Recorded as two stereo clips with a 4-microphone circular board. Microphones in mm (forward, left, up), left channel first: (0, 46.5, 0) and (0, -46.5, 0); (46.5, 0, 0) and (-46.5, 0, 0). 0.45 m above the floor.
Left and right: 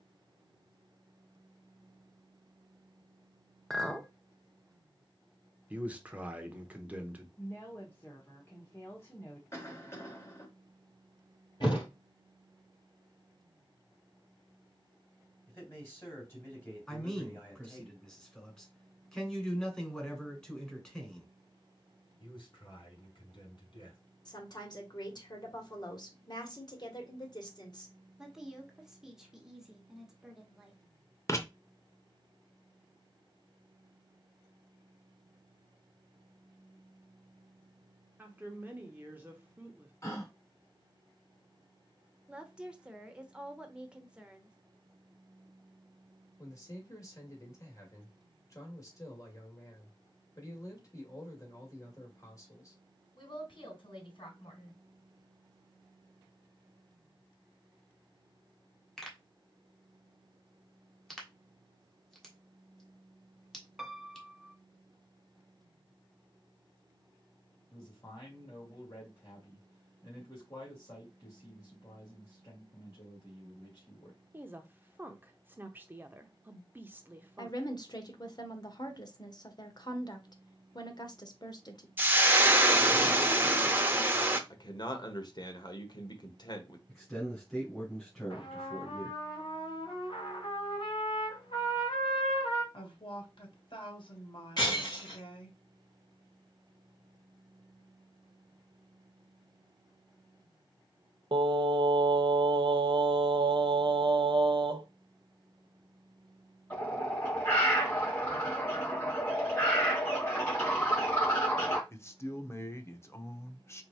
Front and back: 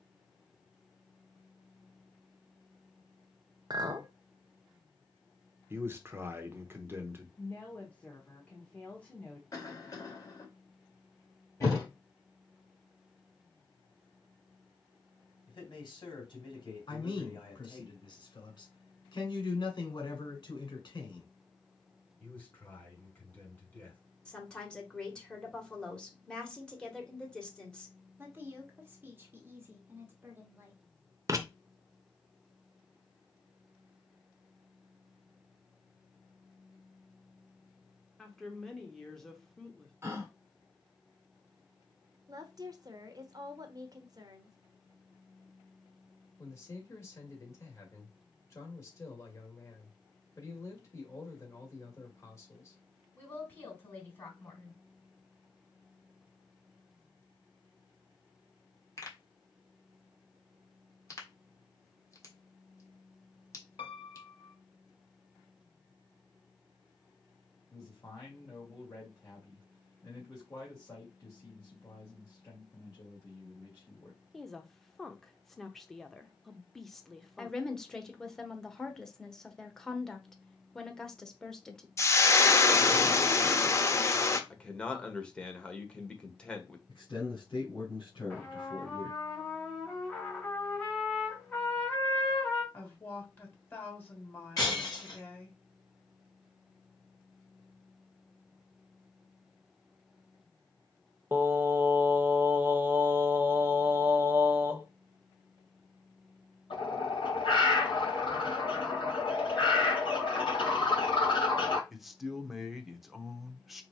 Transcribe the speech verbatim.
He was tried and condemned. No observer can fail to note. If it may serve to mitigate the I mean, I proceeded Missus Phillips, can you do nothing whatever to entertain? He was tried and condemned to death. Sometimes a great herd of buffaloes, massing together in the distance. Let the yoke of speech be easy and its burden light. After many years of fruitless. Love, dear sir, is all what me concerns. When the Savior ascended into heaven, John was still a young man, but he lived to be older than all the other apostles. We will appeal to Lady Throckmorton. It was a fine, noble red tabby, and it was quite a sight to see the surprising strength and agility with which he worked. He's a funk, snapped the other, a beastly funk. I remonstrated with them on the heartlessness of their conduct when Augustus burst into... I cannot understand how you can be content with... Extend the state warden's term to four years. I've walked a thousand miles today. It still made its own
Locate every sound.
3.7 s a clink: 170° left, 0.8 m
5.7 s a man speaking: 150° right, 0.9 m
7.4 s a woman speaking: 60° left, 1.3 m
9.5 s a cough: 40° left, 1.9 m
11.6 s a thud: 55° left, 3 m
15.5 s a man speaking: 30° left, 3 m
16.9 s a man speaking: 10° left, 2.5 m
22.2 s a man speaking: 65° left, 3.5 m
24.2 s a woman speaking: 80° left, 1.9 m
28.2 s a woman speaking: 165° right, 1.4 m
31.3 s writing: 140° left, 0.8 m
38.2 s a woman speaking: 80° right, 1.1 m
40.0 s a gasp: 135° left, 1.4 m
42.3 s a woman speaking: 165° right, 1.0 m
46.4 s a man speaking: 50° left, 2 m
53.1 s a woman speaking: 65° left, 3 m
59.0 s a pop: 5° left, 1.6 m
63.8 s a piano: 5° right, 0.7 m
67.7 s a man speaking: 50° left, 2.5 m
74.3 s a woman speaking: 85° right, 0.7 m
77.4 s a woman speaking: 85° left, 1.0 m
82.0 s frying: 35° right, 0.8 m
84.5 s a man speaking: 80° left, 1.2 m
86.9 s a man speaking: 15° left, 2.5 m
88.3 s a trumpet: 70° left, 1.6 m
92.7 s a woman speaking: 65° left, 2.5 m
94.6 s breaking glass: 50° left, 2 m
101.3 s singing: 115° right, 0.7 m
106.7 s a bird: 30° left, 2.5 m
111.9 s a man speaking: 95° left, 0.8 m